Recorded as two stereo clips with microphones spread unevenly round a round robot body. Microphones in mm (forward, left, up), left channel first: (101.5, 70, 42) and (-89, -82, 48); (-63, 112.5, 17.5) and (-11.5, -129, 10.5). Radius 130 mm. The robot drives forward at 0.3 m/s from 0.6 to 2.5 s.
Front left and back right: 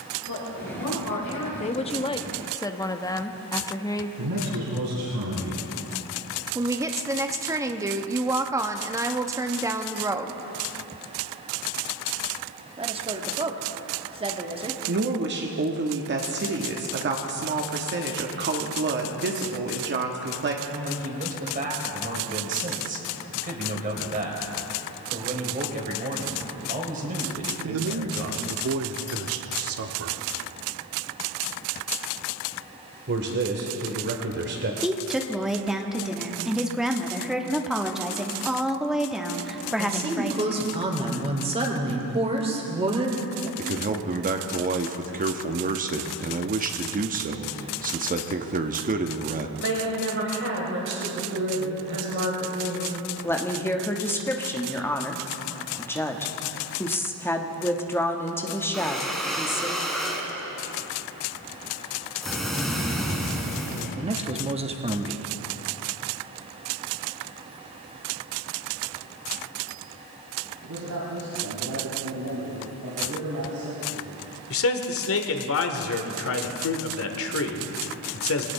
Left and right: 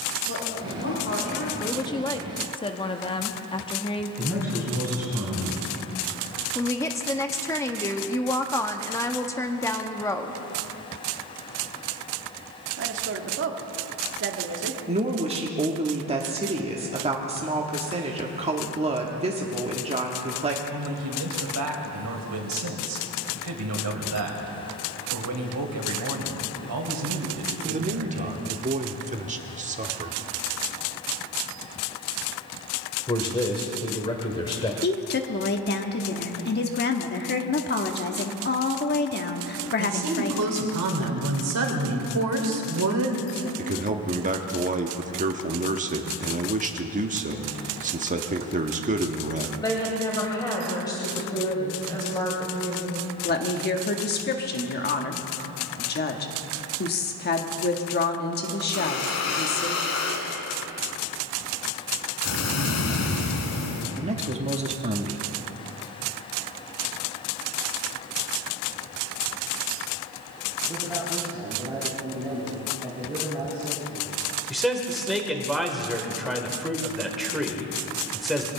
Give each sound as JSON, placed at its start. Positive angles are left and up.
{"t": 0.3, "sound": "a woman speaking", "azimuth_deg": 60, "distance_m": 7.5}
{"t": 1.6, "sound": "a woman speaking", "azimuth_deg": 40, "distance_m": 0.9}
{"t": 4.2, "sound": "a man speaking", "azimuth_deg": -155, "distance_m": 4.5}
{"t": 6.5, "sound": "a woman speaking", "azimuth_deg": 160, "distance_m": 1.0}
{"t": 12.8, "sound": "a woman speaking", "azimuth_deg": -80, "distance_m": 1.3}
{"t": 14.9, "sound": "a woman speaking", "azimuth_deg": -130, "distance_m": 1.4}
{"t": 20.7, "sound": "a man speaking", "azimuth_deg": -85, "distance_m": 3.0}
{"t": 27.6, "sound": "a man speaking", "azimuth_deg": -135, "distance_m": 1.4}
{"t": 33.1, "sound": "a man speaking", "azimuth_deg": 175, "distance_m": 1.9}
{"t": 34.8, "sound": "a woman speaking", "azimuth_deg": 130, "distance_m": 1.3}
{"t": 39.8, "sound": "a woman speaking", "azimuth_deg": -75, "distance_m": 2.5}
{"t": 43.6, "sound": "a man speaking", "azimuth_deg": -110, "distance_m": 1.0}
{"t": 49.6, "sound": "a woman speaking", "azimuth_deg": 175, "distance_m": 3.0}
{"t": 53.2, "sound": "a woman speaking", "azimuth_deg": 110, "distance_m": 1.4}
{"t": 58.7, "sound": "breathing", "azimuth_deg": 125, "distance_m": 2.5}
{"t": 64.0, "sound": "a man speaking", "azimuth_deg": -100, "distance_m": 1.3}
{"t": 70.6, "sound": "a man speaking", "azimuth_deg": -155, "distance_m": 4.5}
{"t": 74.5, "sound": "a man speaking", "azimuth_deg": 10, "distance_m": 1.7}